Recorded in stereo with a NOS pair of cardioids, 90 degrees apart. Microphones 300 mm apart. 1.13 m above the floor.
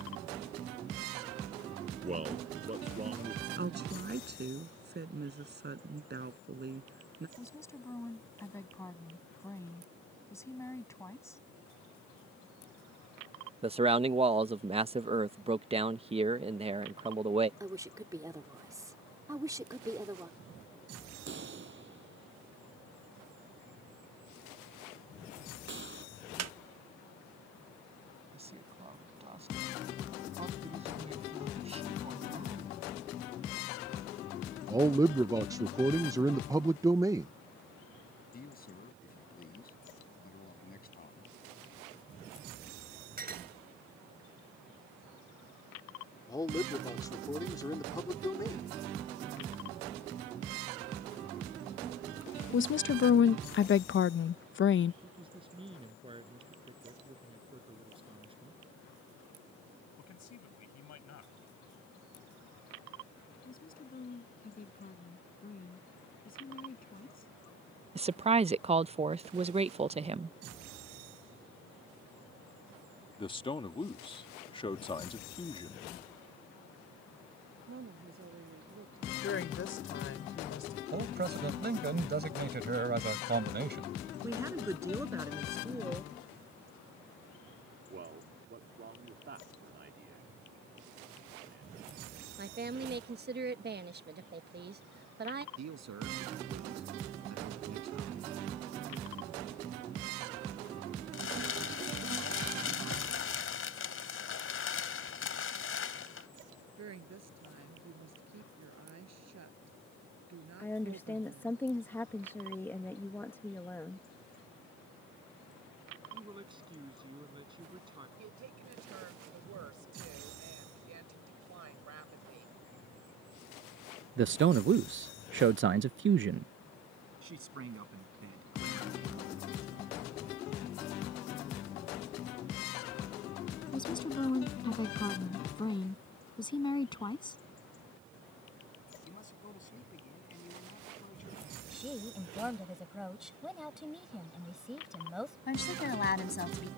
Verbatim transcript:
Well, what's wrong with... I'll try to, said Missus Sutton doubtfully. Is Mister Bruin, I beg pardon, Green, is he married twice? The surrounding walls of massive earth broke down here and there and crumbled away. I wish it could be otherwise. I wish it could be otherwise. All LibriVox recordings are in the public domain. Deal, sir, if you please. You're on next time. All LibriVox recordings are in the public domain. Was Mister Bruin, I beg pardon, Vrain? What does this mean? Inquired Mister Pickwick, looking at Flicker with astonishment. Well, conceivably, he might not. Was Mister Bruin, I beg pardon, Vrain, is he married twice? The surprise it called forth was grateful to him. The Stone of Luce showed signs of fusion. During this time, he must... Old President Lincoln designated her as a combination. We had a good deal about him in school. Well, what's wrong with that for an idea? My family may consider it banishment, if they please, but I... Deal, sir. I understand that something has happened, Cherie, and that you want to be alone. We will excuse you and let you retire. He had taken a turn for the worse, too, and began to decline rapidly. The Stone of Luce showed signs of fusion. She sprang up in bed. Was Mister Bruin, I beg pardon, Vrain, was he married twice? She, informed of his approach, went out to meet him and received him most. I'm sure he allowed himself to be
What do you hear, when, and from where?
2.0 s a man speaking: 25° right
3.6 s a woman speaking: 35° right
7.4 s a woman speaking: 10° left
13.6 s a man speaking: 20° right
17.6 s a woman speaking: 10° right
21.3 s a pop: 40° right
26.4 s a squeak: 60° right
28.3 s a man speaking: 20° right
34.7 s a man speaking: 10° right
38.3 s a man speaking: 30° left
43.2 s a clink: 30° right
46.3 s a man speaking: 10° left
52.5 s a woman speaking: 40° left
55.0 s a man speaking: 20° right
60.0 s a man speaking: 65° left
63.5 s a woman speaking: 30° left
68.0 s a woman speaking: 20° right
73.2 s a man speaking: 15° left
77.7 s a woman speaking: 45° right
79.2 s a woman speaking: 45° left
80.9 s a man speaking: 35° right
84.2 s a woman speaking: 10° right
87.9 s a man speaking: 40° right
92.4 s a woman speaking: 35° right
95.5 s a man speaking: 60° right
101.1 s crumpling: 45° left
106.8 s a woman speaking: 60° right
110.6 s a woman speaking: 5° left
116.1 s a woman speaking: 15° right
118.2 s a woman speaking: 65° right
124.2 s a man speaking: 40° right
127.2 s a man speaking: 45° right
133.7 s a woman speaking: 15° left
139.0 s a man speaking: 25° left
141.7 s a woman speaking: straight ahead
145.5 s a woman speaking: 35° left